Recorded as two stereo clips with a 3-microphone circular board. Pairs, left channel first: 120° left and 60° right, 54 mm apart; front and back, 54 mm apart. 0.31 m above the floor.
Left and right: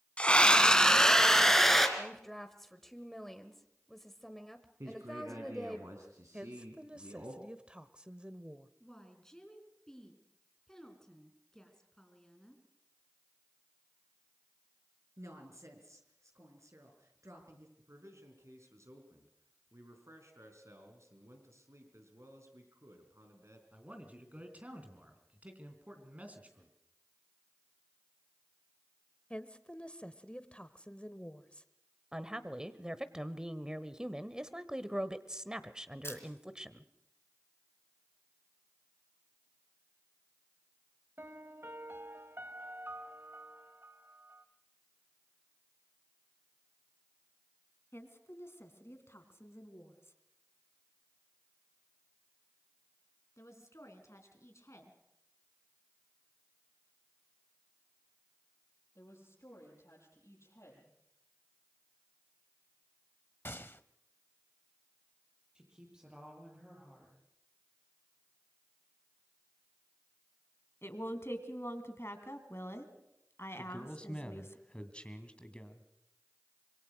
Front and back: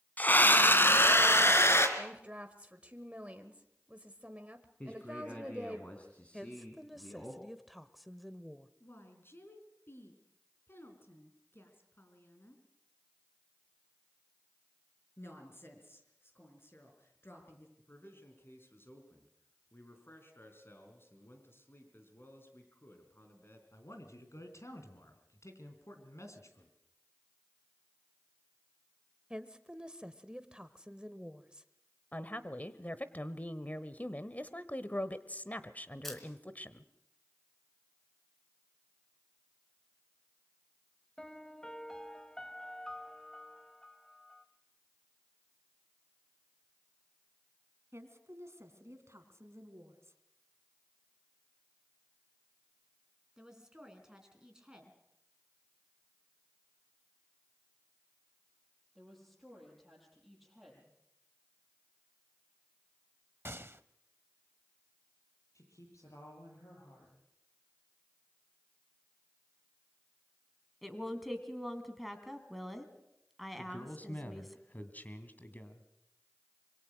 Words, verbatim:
Bank drafts for two millions was his summing up, his and a thousand a day was to see hence the necessity the of toxins in war. Why, Jimmy B. Pendleton, gasped Pollyanna. Nonsense, scorned Cyril, dropping his... The provision case was opened. We refreshed ourselves and went to sleep as well as we could upon a bed. I wanted you to go to town tomorrow to take an important message from you. Hence the necessity of toxins in wars. Unhappily, their victim, being merely human, is likely to grow a bit snappish under infliction. Hence the necessity of toxins in wars. There was a story attached to each head. There was a story attached to each head. She keeps it all in her heart. It won't take you long to pack up, will it? I asked. The girl's manner had changed again.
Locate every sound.
0.2 s a scream: 55° left, 2.5 m; by 1.9 s 35° left, 4 m
2.0 s a woman speaking: 160° right, 1.3 m
4.8 s a man speaking: 65° right, 3 m
6.3 s a woman speaking: 90° right, 1.0 m
8.8 s a woman speaking: 40° left, 4 m
15.2 s a woman speaking: 40° right, 5 m
17.8 s a man speaking: 40° right, 4.5 m
23.7 s a man speaking: straight ahead, 3.5 m
29.3 s a woman speaking: 135° left, 1.0 m
32.1 s a woman speaking: 5° left, 1.0 m
36.0 s a camera shutter: 85° left, 3.5 m
41.2 s a piano: 75° right, 1.2 m
47.9 s a woman speaking: 155° left, 3 m
53.4 s a woman speaking: 100° left, 3.5 m
59.0 s a woman speaking: 85° left, 8 m
63.5 s a gunshot: 155° left, 0.6 m
65.5 s a woman speaking: 15° left, 9 m
70.8 s a woman speaking: 90° left, 2.5 m
73.6 s a man speaking: 50° left, 1.9 m